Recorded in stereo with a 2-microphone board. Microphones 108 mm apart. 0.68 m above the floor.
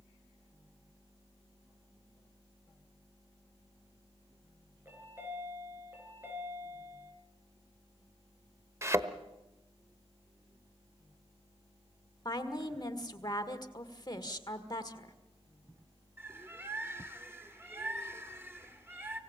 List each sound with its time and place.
4.8 s a chime: 20° right (ahead or behind), 6.5 m
8.8 s a thud: 30° right (ahead or behind), 1.2 m
12.2 s a woman speaking: 40° left (ahead or behind), 1.7 m
16.2 s a bird: 25° right (ahead or behind), 2 m